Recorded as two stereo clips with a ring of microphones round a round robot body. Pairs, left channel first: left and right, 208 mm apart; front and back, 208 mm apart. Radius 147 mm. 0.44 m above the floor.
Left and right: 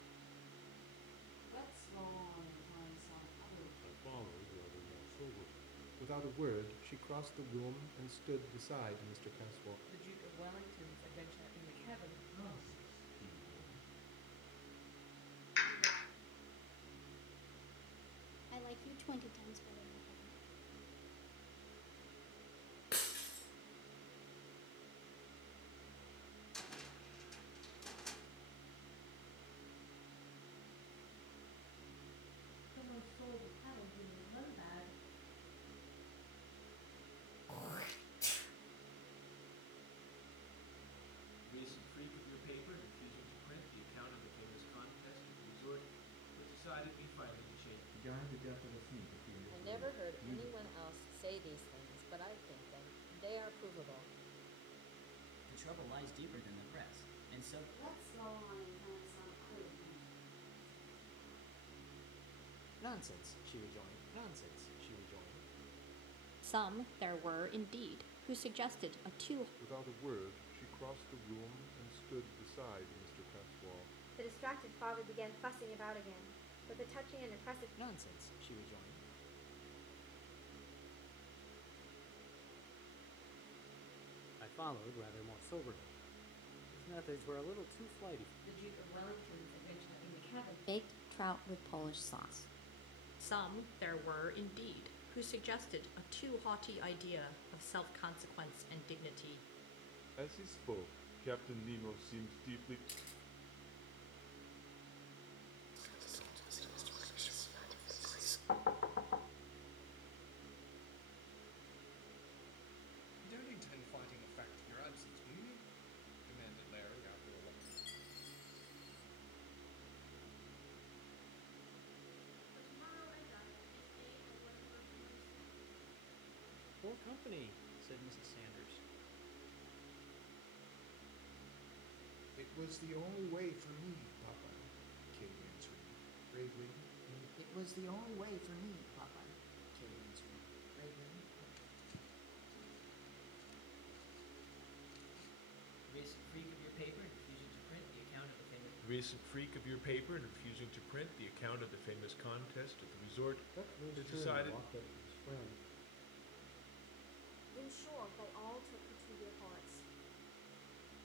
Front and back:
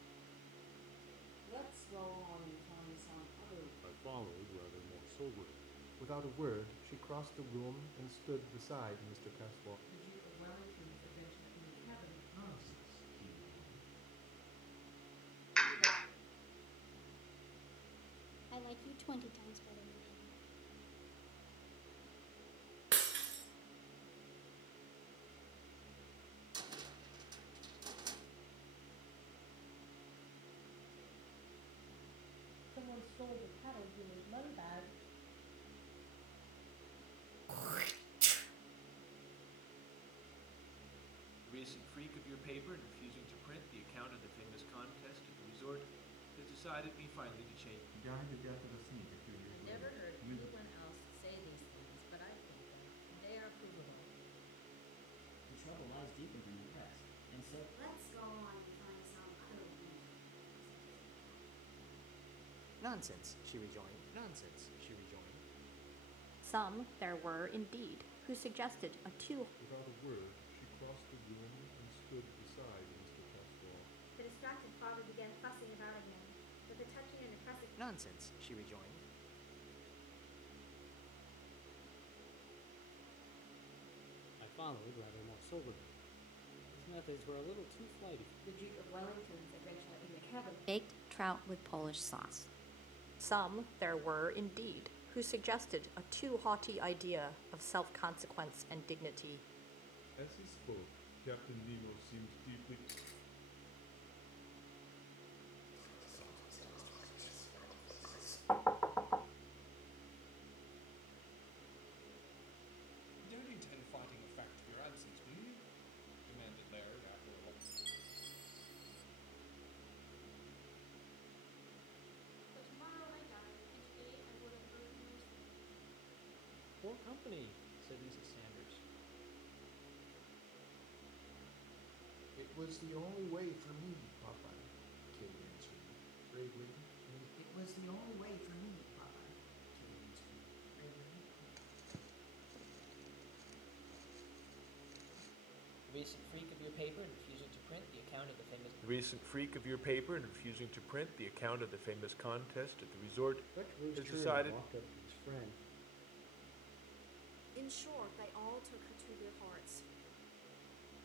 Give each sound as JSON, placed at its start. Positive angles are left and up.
{"t": 1.5, "sound": "a woman speaking", "azimuth_deg": 115, "distance_m": 9.0}
{"t": 3.8, "sound": "a man speaking", "azimuth_deg": 125, "distance_m": 1.0}
{"t": 6.0, "sound": "a man speaking", "azimuth_deg": -110, "distance_m": 1.2}
{"t": 9.9, "sound": "a woman speaking", "azimuth_deg": -35, "distance_m": 3.0}
{"t": 12.3, "sound": "a man speaking", "azimuth_deg": -140, "distance_m": 6.0}
{"t": 15.6, "sound": "a clap", "azimuth_deg": 85, "distance_m": 1.6}
{"t": 18.5, "sound": "a woman speaking", "azimuth_deg": 50, "distance_m": 1.5}
{"t": 22.9, "sound": "breaking glass", "azimuth_deg": 150, "distance_m": 2.5}
{"t": 26.5, "sound": "a cupboard door", "azimuth_deg": 170, "distance_m": 0.7}
{"t": 32.7, "sound": "a woman speaking", "azimuth_deg": 130, "distance_m": 3.0}
{"t": 37.5, "sound": "throat clearing", "azimuth_deg": 170, "distance_m": 2.0}
{"t": 41.5, "sound": "a man speaking", "azimuth_deg": 90, "distance_m": 4.5}
{"t": 47.9, "sound": "a man speaking", "azimuth_deg": -145, "distance_m": 3.0}
{"t": 49.5, "sound": "a woman speaking", "azimuth_deg": -25, "distance_m": 1.9}
{"t": 55.5, "sound": "a man speaking", "azimuth_deg": -65, "distance_m": 3.0}
{"t": 57.8, "sound": "a woman speaking", "azimuth_deg": 160, "distance_m": 9.0}
{"t": 62.8, "sound": "a man speaking", "azimuth_deg": 130, "distance_m": 1.2}
{"t": 64.1, "sound": "a man speaking", "azimuth_deg": -145, "distance_m": 1.0}
{"t": 66.4, "sound": "a woman speaking", "azimuth_deg": -110, "distance_m": 0.8}
{"t": 69.6, "sound": "a man speaking", "azimuth_deg": -5, "distance_m": 1.1}
{"t": 74.2, "sound": "a woman speaking", "azimuth_deg": -5, "distance_m": 1.8}
{"t": 77.8, "sound": "a man speaking", "azimuth_deg": 85, "distance_m": 0.8}
{"t": 84.4, "sound": "a man speaking", "azimuth_deg": 20, "distance_m": 1.0}
{"t": 88.4, "sound": "a woman speaking", "azimuth_deg": 75, "distance_m": 7.0}
{"t": 90.7, "sound": "a woman speaking", "azimuth_deg": 95, "distance_m": 0.8}
{"t": 93.2, "sound": "a woman speaking", "azimuth_deg": 105, "distance_m": 1.2}
{"t": 100.2, "sound": "a man speaking", "azimuth_deg": -5, "distance_m": 1.3}
{"t": 102.9, "sound": "a camera shutter", "azimuth_deg": 40, "distance_m": 5.5}
{"t": 105.8, "sound": "whispering", "azimuth_deg": -80, "distance_m": 1.4}
{"t": 108.5, "sound": "knocking", "azimuth_deg": 80, "distance_m": 0.7}
{"t": 113.2, "sound": "a man speaking", "azimuth_deg": 50, "distance_m": 3.0}
{"t": 117.6, "sound": "a chime", "azimuth_deg": 115, "distance_m": 1.3}
{"t": 122.5, "sound": "a woman speaking", "azimuth_deg": 65, "distance_m": 6.5}
{"t": 126.8, "sound": "a man speaking", "azimuth_deg": -120, "distance_m": 1.1}
{"t": 132.4, "sound": "a man speaking", "azimuth_deg": -115, "distance_m": 1.7}
{"t": 137.4, "sound": "a man speaking", "azimuth_deg": -20, "distance_m": 4.5}
{"t": 141.6, "sound": "a drawer", "azimuth_deg": 105, "distance_m": 1.8}
{"t": 145.9, "sound": "a man speaking", "azimuth_deg": 120, "distance_m": 3.0}
{"t": 148.8, "sound": "a man speaking", "azimuth_deg": 105, "distance_m": 1.3}
{"t": 153.6, "sound": "a man speaking", "azimuth_deg": 155, "distance_m": 1.6}
{"t": 157.6, "sound": "a woman speaking", "azimuth_deg": 165, "distance_m": 1.3}